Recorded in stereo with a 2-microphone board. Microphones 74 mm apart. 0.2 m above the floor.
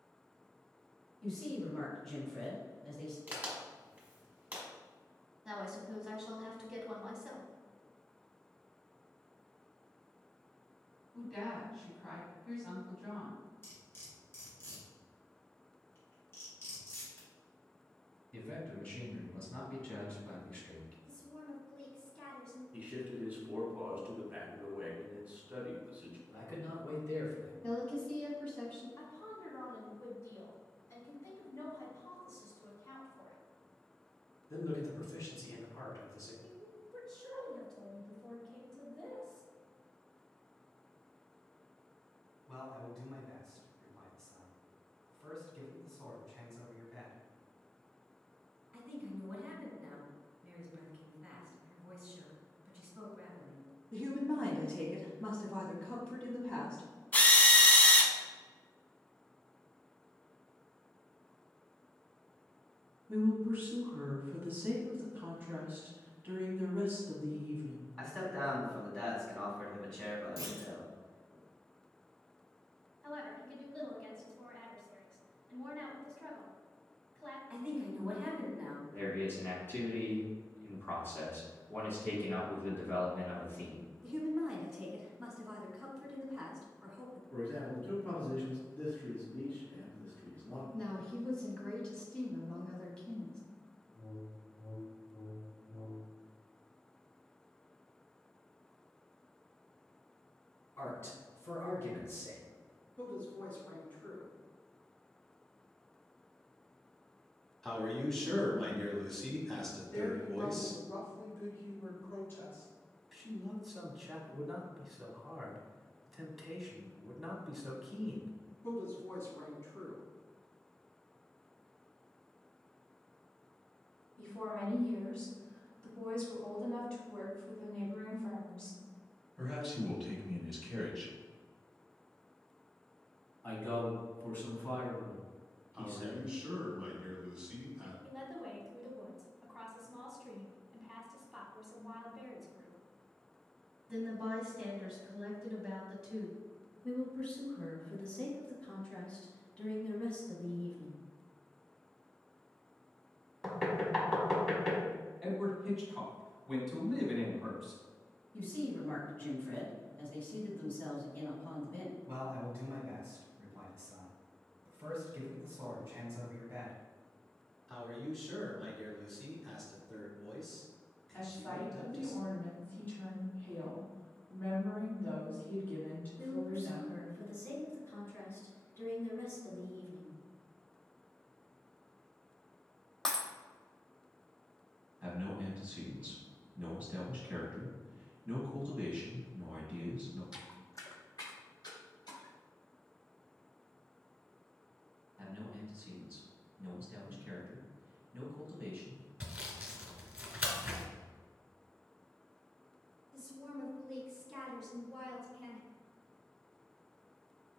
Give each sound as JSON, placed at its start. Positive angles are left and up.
{"t": 1.2, "sound": "a woman speaking", "side_deg": 5, "distance_m": 1.7}
{"t": 3.3, "sound": "a crack", "side_deg": -20, "distance_m": 1.3}
{"t": 5.5, "sound": "a woman speaking", "side_deg": -10, "distance_m": 1.0}
{"t": 11.1, "sound": "a woman speaking", "side_deg": 10, "distance_m": 1.1}
{"t": 13.6, "sound": "cutlery clinking", "side_deg": 40, "distance_m": 1.7}
{"t": 18.3, "sound": "a man speaking", "side_deg": 15, "distance_m": 1.4}
{"t": 21.0, "sound": "a woman speaking", "side_deg": 10, "distance_m": 1.3}
{"t": 22.7, "sound": "a man speaking", "side_deg": -25, "distance_m": 1.1}
{"t": 26.3, "sound": "a man speaking", "side_deg": 45, "distance_m": 2.0}
{"t": 27.6, "sound": "a woman speaking", "side_deg": 20, "distance_m": 1.1}
{"t": 29.0, "sound": "a woman speaking", "side_deg": 45, "distance_m": 1.6}
{"t": 34.5, "sound": "a man speaking", "side_deg": 55, "distance_m": 1.8}
{"t": 36.4, "sound": "a woman speaking", "side_deg": 10, "distance_m": 1.1}
{"t": 42.5, "sound": "a man speaking", "side_deg": 5, "distance_m": 1.6}
{"t": 48.7, "sound": "a woman speaking", "side_deg": -5, "distance_m": 1.8}
{"t": 53.9, "sound": "a woman speaking", "side_deg": 15, "distance_m": 1.0}
{"t": 57.1, "sound": "a drill", "side_deg": 20, "distance_m": 0.5}
{"t": 63.1, "sound": "a woman speaking", "side_deg": -30, "distance_m": 1.2}
{"t": 68.0, "sound": "a man speaking", "side_deg": 10, "distance_m": 1.8}
{"t": 70.4, "sound": "a clunk", "side_deg": -65, "distance_m": 0.6}
{"t": 73.0, "sound": "a woman speaking", "side_deg": 10, "distance_m": 1.4}
{"t": 77.5, "sound": "a woman speaking", "side_deg": -20, "distance_m": 1.0}
{"t": 78.9, "sound": "a man speaking", "side_deg": 35, "distance_m": 1.6}
{"t": 84.0, "sound": "a woman speaking", "side_deg": -5, "distance_m": 1.3}
{"t": 87.3, "sound": "a man speaking", "side_deg": 25, "distance_m": 1.2}
{"t": 90.7, "sound": "a woman speaking", "side_deg": 10, "distance_m": 1.2}
{"t": 93.9, "sound": "a whoosh", "side_deg": 45, "distance_m": 1.2}
{"t": 100.8, "sound": "a man speaking", "side_deg": 40, "distance_m": 1.6}
{"t": 103.0, "sound": "a woman speaking", "side_deg": 25, "distance_m": 2.0}
{"t": 107.6, "sound": "a man speaking", "side_deg": 5, "distance_m": 1.1}
{"t": 109.9, "sound": "a woman speaking", "side_deg": 35, "distance_m": 1.4}
{"t": 113.1, "sound": "a man speaking", "side_deg": -5, "distance_m": 1.1}
{"t": 118.6, "sound": "a woman speaking", "side_deg": 40, "distance_m": 1.2}
{"t": 124.2, "sound": "a woman speaking", "side_deg": 15, "distance_m": 1.6}
{"t": 129.4, "sound": "a man speaking", "side_deg": 0, "distance_m": 1.2}
{"t": 133.4, "sound": "a man speaking", "side_deg": 30, "distance_m": 1.3}
{"t": 135.7, "sound": "a man speaking", "side_deg": -15, "distance_m": 1.2}
{"t": 138.0, "sound": "a woman speaking", "side_deg": -5, "distance_m": 1.1}
{"t": 143.9, "sound": "a woman speaking", "side_deg": -10, "distance_m": 1.6}
{"t": 146.8, "sound": "a woman speaking", "side_deg": 15, "distance_m": 1.2}
{"t": 153.4, "sound": "knocking", "side_deg": 0, "distance_m": 0.9}
{"t": 155.2, "sound": "a man speaking", "side_deg": -5, "distance_m": 1.6}
{"t": 158.3, "sound": "a woman speaking", "side_deg": 30, "distance_m": 1.6}
{"t": 162.1, "sound": "a man speaking", "side_deg": -30, "distance_m": 1.2}
{"t": 167.7, "sound": "a man speaking", "side_deg": 0, "distance_m": 1.1}
{"t": 171.1, "sound": "a woman speaking", "side_deg": 30, "distance_m": 1.4}
{"t": 176.2, "sound": "a woman speaking", "side_deg": 35, "distance_m": 1.7}
{"t": 183.1, "sound": "breaking glass", "side_deg": 5, "distance_m": 0.9}
{"t": 185.0, "sound": "a man speaking", "side_deg": -20, "distance_m": 1.5}
{"t": 190.3, "sound": "footsteps", "side_deg": -15, "distance_m": 0.5}
{"t": 195.2, "sound": "a man speaking", "side_deg": -25, "distance_m": 1.5}
{"t": 199.2, "sound": "sawing", "side_deg": -20, "distance_m": 1.3}
{"t": 203.1, "sound": "a woman speaking", "side_deg": 0, "distance_m": 1.7}